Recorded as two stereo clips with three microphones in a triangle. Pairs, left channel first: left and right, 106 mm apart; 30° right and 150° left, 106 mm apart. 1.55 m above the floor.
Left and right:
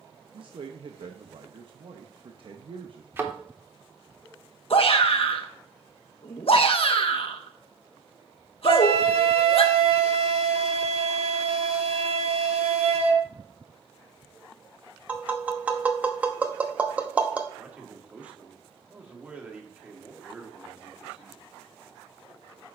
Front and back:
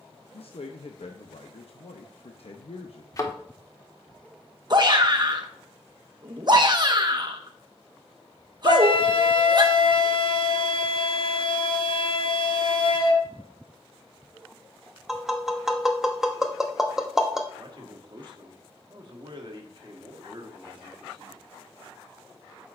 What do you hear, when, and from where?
0.3 s a man speaking: 55° right, 0.7 m
3.2 s a thud: 40° right, 1.3 m
4.7 s a shout: 105° left, 1.2 m
8.6 s a flute: 70° right, 1.0 m
15.1 s tapping: 135° right, 0.9 m
17.6 s a man speaking: 165° right, 1.6 m